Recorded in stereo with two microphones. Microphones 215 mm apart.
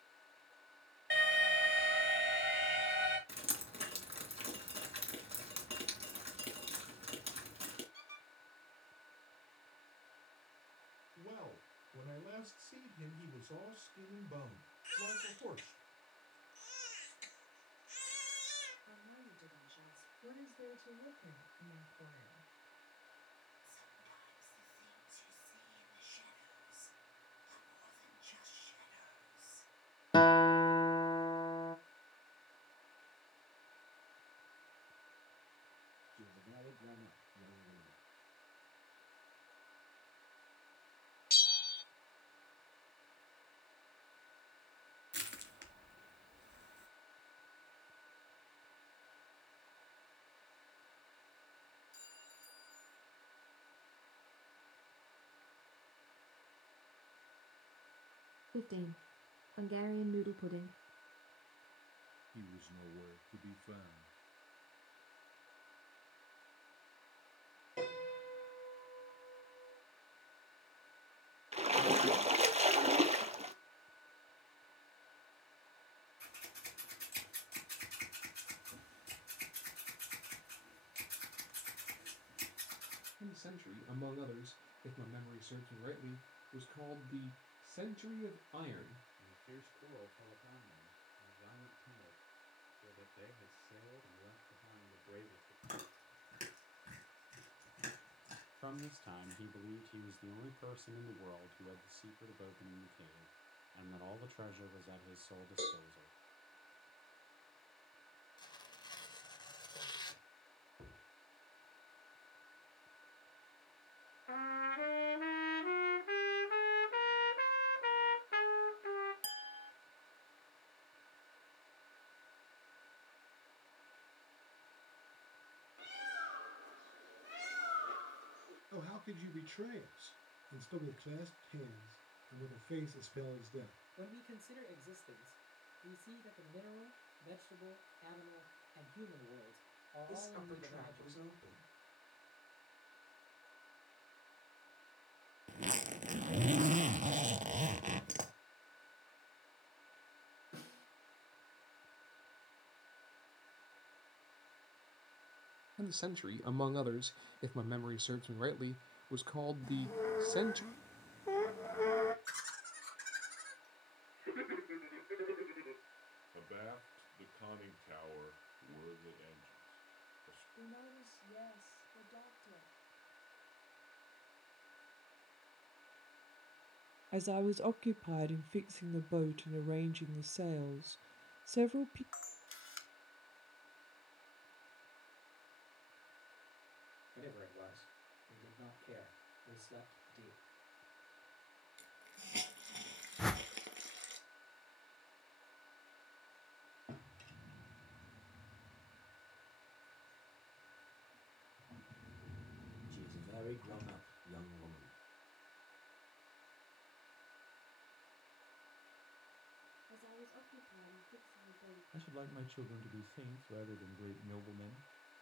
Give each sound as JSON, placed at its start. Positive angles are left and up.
{"t": 1.1, "sound": "an alarm", "side_deg": -55, "distance_m": 5.0}
{"t": 3.3, "sound": "dripping", "side_deg": -30, "distance_m": 2.5}
{"t": 7.9, "sound": "a squeak", "side_deg": -15, "distance_m": 2.5}
{"t": 11.2, "sound": "a man speaking", "side_deg": -40, "distance_m": 3.5}
{"t": 14.8, "sound": "a baby crying", "side_deg": 35, "distance_m": 2.0}
{"t": 18.9, "sound": "a woman speaking", "side_deg": -65, "distance_m": 4.0}
{"t": 20.2, "sound": "a woman speaking", "side_deg": -70, "distance_m": 5.5}
{"t": 23.6, "sound": "whispering", "side_deg": -60, "distance_m": 3.0}
{"t": 30.1, "sound": "a guitar", "side_deg": 20, "distance_m": 0.9}
{"t": 36.1, "sound": "a man speaking", "side_deg": -55, "distance_m": 1.7}
{"t": 41.3, "sound": "a bell", "side_deg": 45, "distance_m": 0.6}
{"t": 45.1, "sound": "crushing", "side_deg": -55, "distance_m": 1.7}
{"t": 51.9, "sound": "a clink", "side_deg": -20, "distance_m": 3.0}
{"t": 58.5, "sound": "a woman speaking", "side_deg": -75, "distance_m": 0.7}
{"t": 62.3, "sound": "a man speaking", "side_deg": -65, "distance_m": 0.8}
{"t": 67.8, "sound": "a piano", "side_deg": -35, "distance_m": 3.0}
{"t": 71.5, "sound": "a splash", "side_deg": -30, "distance_m": 0.7}
{"t": 76.2, "sound": "scissors", "side_deg": -45, "distance_m": 4.0}
{"t": 83.2, "sound": "a man speaking", "side_deg": -35, "distance_m": 1.6}
{"t": 89.2, "sound": "a man speaking", "side_deg": -60, "distance_m": 4.5}
{"t": 95.6, "sound": "chewing", "side_deg": -40, "distance_m": 4.0}
{"t": 98.6, "sound": "a man speaking", "side_deg": -25, "distance_m": 1.4}
{"t": 105.6, "sound": "a cowbell", "side_deg": -70, "distance_m": 4.5}
{"t": 108.4, "sound": "tearing paper", "side_deg": 20, "distance_m": 0.8}
{"t": 110.8, "sound": "a thud", "side_deg": -40, "distance_m": 1.9}
{"t": 114.3, "sound": "a trumpet", "side_deg": 50, "distance_m": 1.3}
{"t": 119.2, "sound": "a clink", "side_deg": -30, "distance_m": 0.8}
{"t": 125.8, "sound": "a bird", "side_deg": -60, "distance_m": 3.0}
{"t": 128.7, "sound": "a man speaking", "side_deg": -65, "distance_m": 2.0}
{"t": 134.0, "sound": "a man speaking", "side_deg": -45, "distance_m": 3.0}
{"t": 140.1, "sound": "a woman speaking", "side_deg": -65, "distance_m": 5.5}
{"t": 145.5, "sound": "a zipper", "side_deg": -35, "distance_m": 0.6}
{"t": 150.5, "sound": "a snare drum", "side_deg": -50, "distance_m": 3.0}
{"t": 155.8, "sound": "a man speaking", "side_deg": -20, "distance_m": 0.6}
{"t": 159.6, "sound": "a squeak", "side_deg": 10, "distance_m": 1.0}
{"t": 162.2, "sound": "laughter", "side_deg": -60, "distance_m": 4.0}
{"t": 166.3, "sound": "a man speaking", "side_deg": -40, "distance_m": 2.0}
{"t": 170.6, "sound": "a woman speaking", "side_deg": 45, "distance_m": 1.8}
{"t": 177.1, "sound": "a woman speaking", "side_deg": -30, "distance_m": 0.5}
{"t": 182.1, "sound": "a camera shutter", "side_deg": 70, "distance_m": 1.2}
{"t": 187.2, "sound": "a man speaking", "side_deg": -50, "distance_m": 4.0}
{"t": 191.8, "sound": "a hiss", "side_deg": -60, "distance_m": 1.2}
{"t": 193.2, "sound": "a whoosh", "side_deg": 0, "distance_m": 0.8}
{"t": 196.9, "sound": "a drawer", "side_deg": -35, "distance_m": 2.0}
{"t": 202.9, "sound": "a man speaking", "side_deg": -15, "distance_m": 3.5}
{"t": 209.9, "sound": "a woman speaking", "side_deg": -80, "distance_m": 4.0}
{"t": 211.9, "sound": "a man speaking", "side_deg": -25, "distance_m": 1.3}